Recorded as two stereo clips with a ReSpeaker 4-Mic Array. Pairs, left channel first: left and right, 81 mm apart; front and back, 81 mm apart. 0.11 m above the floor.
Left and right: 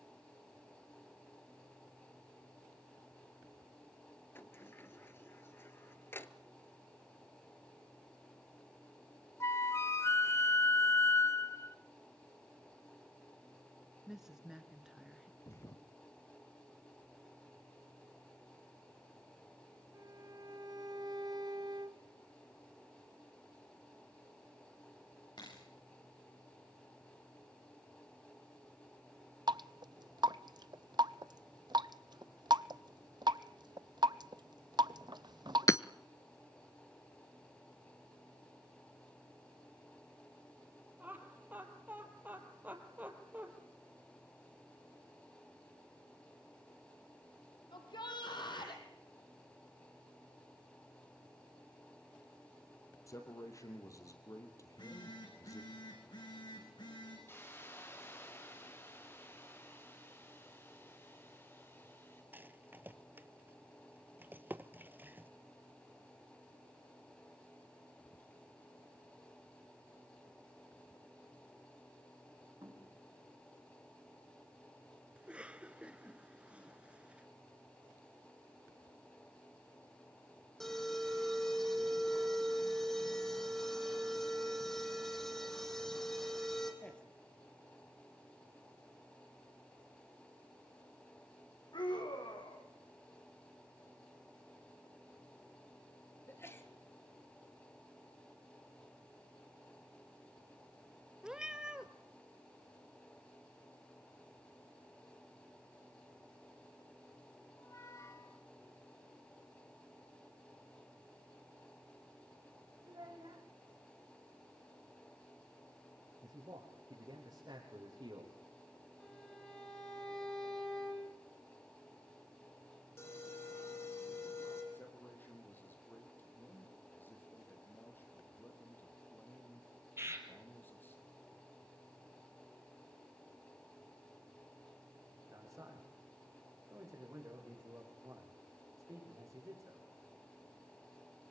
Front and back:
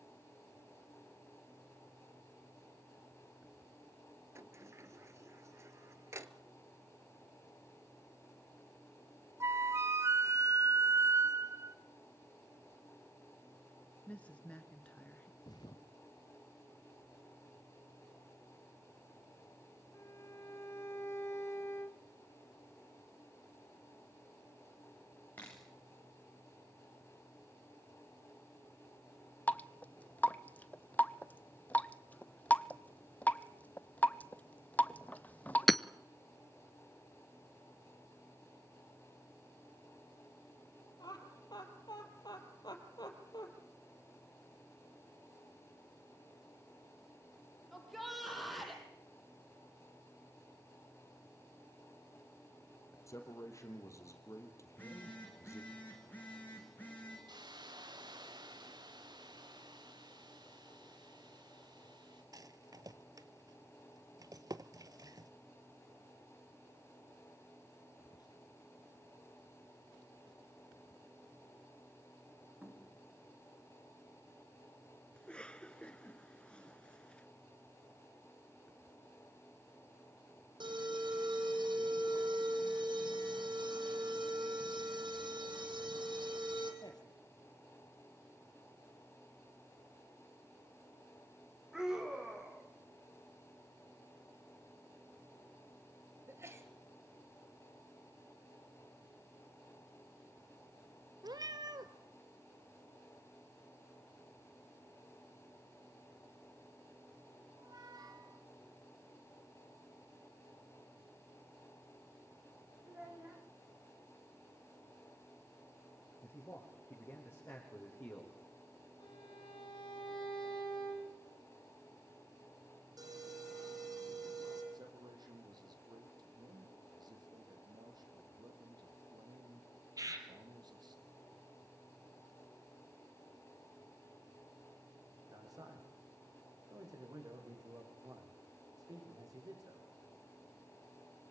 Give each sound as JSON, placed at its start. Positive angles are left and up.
{"t": 4.3, "sound": "a sliding door", "azimuth_deg": 140, "distance_m": 1.0}
{"t": 9.4, "sound": "a flute", "azimuth_deg": 135, "distance_m": 0.6}
{"t": 14.1, "sound": "a woman speaking", "azimuth_deg": -20, "distance_m": 1.3}
{"t": 15.4, "sound": "a thud", "azimuth_deg": 35, "distance_m": 1.7}
{"t": 19.9, "sound": "a violin", "azimuth_deg": -55, "distance_m": 1.0}
{"t": 25.4, "sound": "a camera shutter", "azimuth_deg": 70, "distance_m": 6.0}
{"t": 29.5, "sound": "dripping", "azimuth_deg": -70, "distance_m": 0.6}
{"t": 35.7, "sound": "hammering", "azimuth_deg": 90, "distance_m": 0.6}
{"t": 41.0, "sound": "laughter", "azimuth_deg": -25, "distance_m": 3.5}
{"t": 47.7, "sound": "a shout", "azimuth_deg": 90, "distance_m": 3.0}
{"t": 53.1, "sound": "a man speaking", "azimuth_deg": 45, "distance_m": 3.0}
{"t": 54.6, "sound": "a phone buzzing", "azimuth_deg": 70, "distance_m": 6.0}
{"t": 57.3, "sound": "a hiss", "azimuth_deg": 150, "distance_m": 2.5}
{"t": 62.3, "sound": "a rattle", "azimuth_deg": -150, "distance_m": 0.7}
{"t": 68.0, "sound": "whispering", "azimuth_deg": 20, "distance_m": 2.0}
{"t": 72.6, "sound": "knocking", "azimuth_deg": -110, "distance_m": 7.0}
{"t": 75.2, "sound": "a cough", "azimuth_deg": -50, "distance_m": 1.2}
{"t": 80.6, "sound": "an alarm", "azimuth_deg": 175, "distance_m": 3.5}
{"t": 86.8, "sound": "a man speaking", "azimuth_deg": 15, "distance_m": 2.5}
{"t": 91.7, "sound": "a scream", "azimuth_deg": 95, "distance_m": 6.0}
{"t": 96.3, "sound": "a sneeze", "azimuth_deg": 135, "distance_m": 2.5}
{"t": 101.2, "sound": "a cat meowing", "azimuth_deg": -170, "distance_m": 1.1}
{"t": 107.6, "sound": "a squeak", "azimuth_deg": 140, "distance_m": 2.0}
{"t": 112.8, "sound": "a child speaking", "azimuth_deg": -115, "distance_m": 6.5}
{"t": 116.2, "sound": "a man speaking", "azimuth_deg": -60, "distance_m": 5.5}
{"t": 119.0, "sound": "a violin", "azimuth_deg": 5, "distance_m": 4.0}
{"t": 123.0, "sound": "an alarm", "azimuth_deg": 145, "distance_m": 5.0}
{"t": 124.7, "sound": "a man speaking", "azimuth_deg": 155, "distance_m": 4.0}
{"t": 130.0, "sound": "a bird", "azimuth_deg": -145, "distance_m": 3.0}
{"t": 135.3, "sound": "a man speaking", "azimuth_deg": -140, "distance_m": 7.5}